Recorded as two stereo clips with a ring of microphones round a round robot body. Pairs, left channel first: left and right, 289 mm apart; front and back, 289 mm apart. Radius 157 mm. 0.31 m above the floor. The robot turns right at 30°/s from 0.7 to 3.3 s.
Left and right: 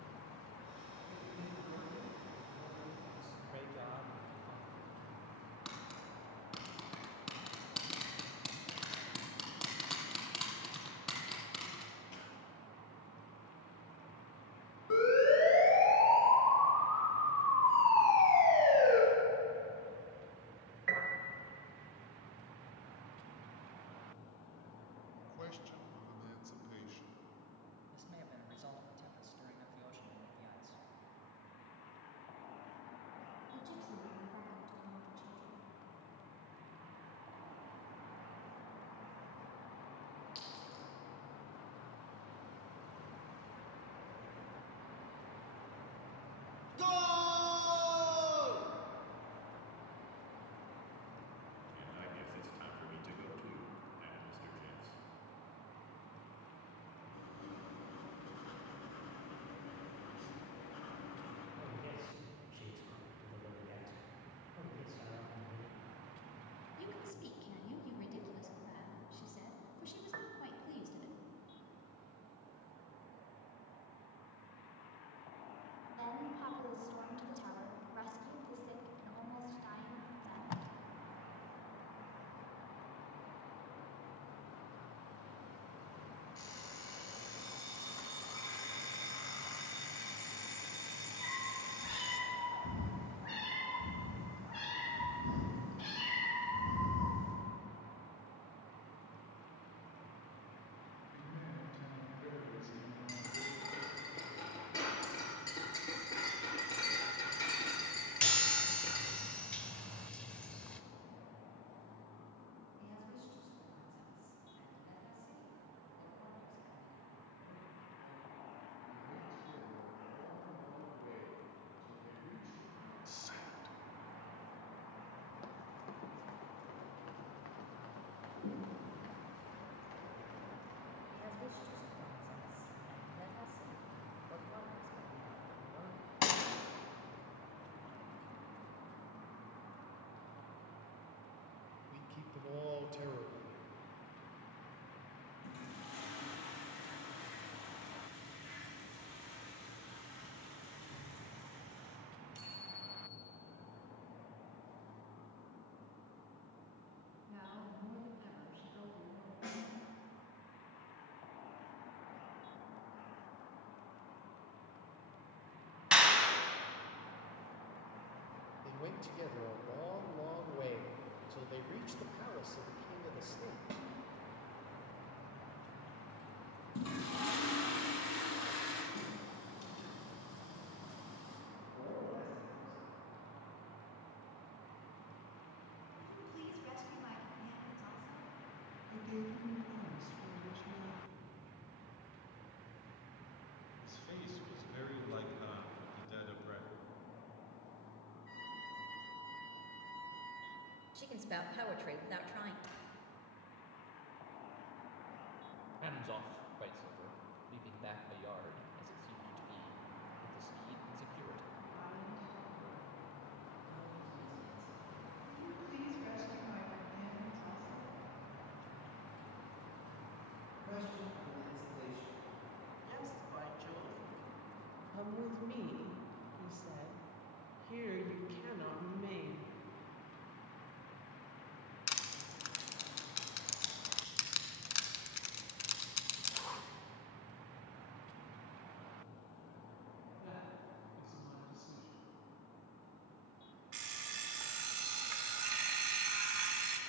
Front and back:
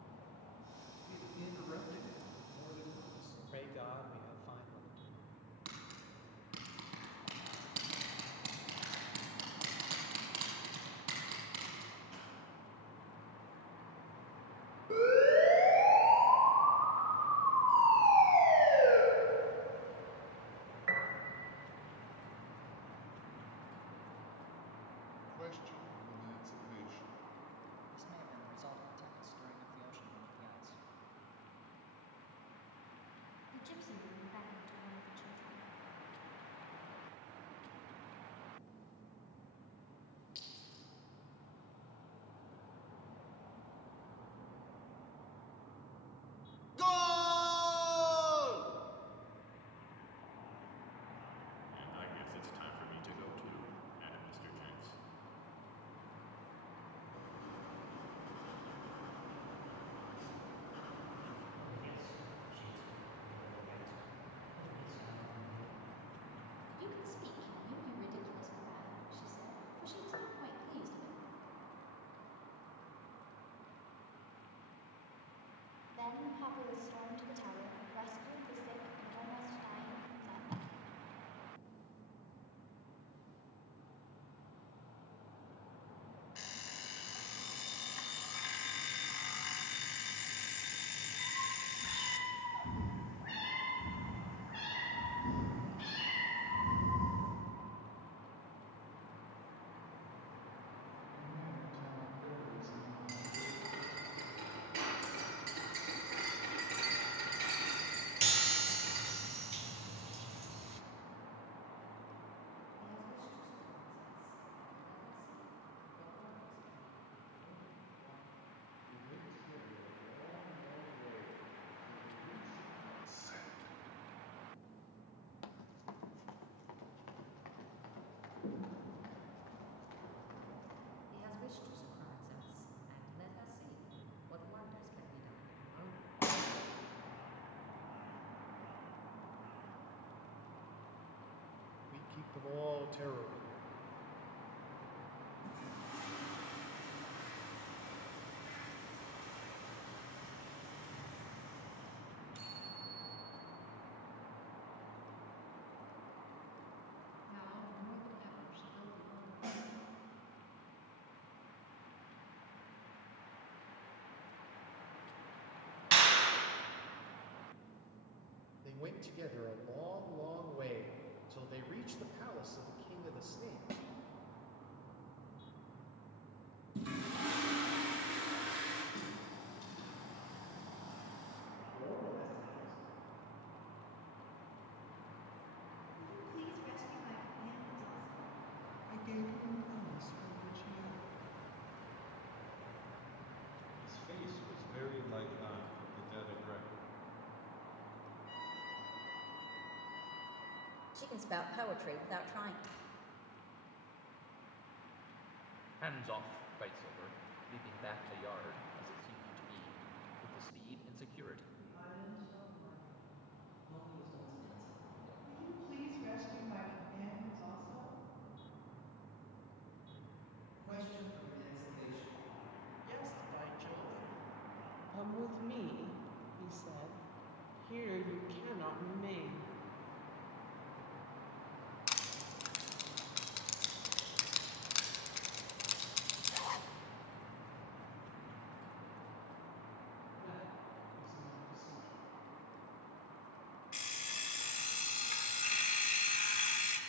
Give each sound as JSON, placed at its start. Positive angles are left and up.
{"t": 1.1, "sound": "a man speaking", "azimuth_deg": -40, "distance_m": 4.5}
{"t": 3.5, "sound": "a man speaking", "azimuth_deg": -45, "distance_m": 1.4}
{"t": 5.7, "sound": "tapping", "azimuth_deg": 180, "distance_m": 3.0}
{"t": 12.1, "sound": "a pop", "azimuth_deg": 110, "distance_m": 4.0}
{"t": 14.9, "sound": "a siren", "azimuth_deg": 115, "distance_m": 6.0}
{"t": 20.9, "sound": "a piano", "azimuth_deg": -145, "distance_m": 3.0}
{"t": 25.2, "sound": "a man speaking", "azimuth_deg": 90, "distance_m": 1.5}
{"t": 27.9, "sound": "a man speaking", "azimuth_deg": -135, "distance_m": 1.7}
{"t": 33.5, "sound": "a woman speaking", "azimuth_deg": -10, "distance_m": 2.5}
{"t": 40.4, "sound": "a clink", "azimuth_deg": 55, "distance_m": 5.5}
{"t": 46.8, "sound": "a shout", "azimuth_deg": -90, "distance_m": 1.3}
{"t": 51.7, "sound": "a man speaking", "azimuth_deg": -30, "distance_m": 2.5}
{"t": 57.1, "sound": "writing", "azimuth_deg": 45, "distance_m": 2.5}
{"t": 61.6, "sound": "a man speaking", "azimuth_deg": -170, "distance_m": 7.5}
{"t": 66.8, "sound": "a woman speaking", "azimuth_deg": 150, "distance_m": 3.0}
{"t": 70.1, "sound": "a piano", "azimuth_deg": -75, "distance_m": 0.5}
{"t": 75.9, "sound": "a woman speaking", "azimuth_deg": -120, "distance_m": 2.0}
{"t": 80.5, "sound": "tape being pulled", "azimuth_deg": 105, "distance_m": 0.8}
{"t": 86.3, "sound": "an alarm clock", "azimuth_deg": 10, "distance_m": 0.9}
{"t": 91.2, "sound": "a cat meowing", "azimuth_deg": 55, "distance_m": 6.0}
{"t": 101.1, "sound": "a man speaking", "azimuth_deg": 135, "distance_m": 6.0}
{"t": 103.1, "sound": "cutlery clinking", "azimuth_deg": 170, "distance_m": 4.5}
{"t": 108.2, "sound": "a chime", "azimuth_deg": 170, "distance_m": 0.9}
{"t": 112.8, "sound": "a woman speaking", "azimuth_deg": 70, "distance_m": 7.0}
{"t": 118.9, "sound": "a man speaking", "azimuth_deg": 50, "distance_m": 5.0}
{"t": 123.0, "sound": "whispering", "azimuth_deg": 80, "distance_m": 1.2}
{"t": 125.4, "sound": "running footsteps", "azimuth_deg": 15, "distance_m": 0.6}
{"t": 131.1, "sound": "a woman speaking", "azimuth_deg": -170, "distance_m": 1.6}
{"t": 136.2, "sound": "a gunshot", "azimuth_deg": 85, "distance_m": 1.3}
{"t": 141.9, "sound": "a man speaking", "azimuth_deg": -100, "distance_m": 1.2}
{"t": 145.4, "sound": "a toilet flushing", "azimuth_deg": 80, "distance_m": 4.5}
{"t": 152.3, "sound": "a bicycle bell", "azimuth_deg": -155, "distance_m": 5.5}
{"t": 157.3, "sound": "a woman speaking", "azimuth_deg": -10, "distance_m": 3.0}
{"t": 159.4, "sound": "a snare drum", "azimuth_deg": 140, "distance_m": 7.0}
{"t": 165.9, "sound": "a clap", "azimuth_deg": -175, "distance_m": 2.0}
{"t": 168.6, "sound": "a man speaking", "azimuth_deg": 135, "distance_m": 1.5}
{"t": 173.7, "sound": "a snare drum", "azimuth_deg": -130, "distance_m": 1.5}
{"t": 176.8, "sound": "a toilet flushing", "azimuth_deg": 120, "distance_m": 3.5}
{"t": 178.9, "sound": "a running tap", "azimuth_deg": 60, "distance_m": 6.0}
{"t": 181.5, "sound": "a man speaking", "azimuth_deg": 70, "distance_m": 5.5}
{"t": 186.0, "sound": "a woman speaking", "azimuth_deg": 60, "distance_m": 4.0}
{"t": 188.9, "sound": "a woman speaking", "azimuth_deg": -55, "distance_m": 2.0}
{"t": 193.8, "sound": "a man speaking", "azimuth_deg": 85, "distance_m": 2.0}
{"t": 198.2, "sound": "a trumpet", "azimuth_deg": 35, "distance_m": 4.5}
{"t": 200.9, "sound": "a woman speaking", "azimuth_deg": -110, "distance_m": 1.4}
{"t": 202.6, "sound": "snoring", "azimuth_deg": 160, "distance_m": 5.0}
{"t": 205.8, "sound": "a man speaking", "azimuth_deg": -80, "distance_m": 1.0}
{"t": 211.6, "sound": "a woman speaking", "azimuth_deg": 125, "distance_m": 4.0}
{"t": 213.7, "sound": "a man speaking", "azimuth_deg": 60, "distance_m": 6.0}
{"t": 215.3, "sound": "a woman speaking", "azimuth_deg": 115, "distance_m": 7.0}
{"t": 220.5, "sound": "a man speaking", "azimuth_deg": -165, "distance_m": 7.0}
{"t": 222.8, "sound": "a woman speaking", "azimuth_deg": -130, "distance_m": 2.5}
{"t": 224.9, "sound": "a woman speaking", "azimuth_deg": -130, "distance_m": 1.6}
{"t": 231.9, "sound": "crushing", "azimuth_deg": 40, "distance_m": 0.9}
{"t": 236.3, "sound": "a zipper", "azimuth_deg": 5, "distance_m": 0.7}
{"t": 240.2, "sound": "a woman speaking", "azimuth_deg": 45, "distance_m": 3.0}
{"t": 243.7, "sound": "an alarm clock", "azimuth_deg": -60, "distance_m": 1.6}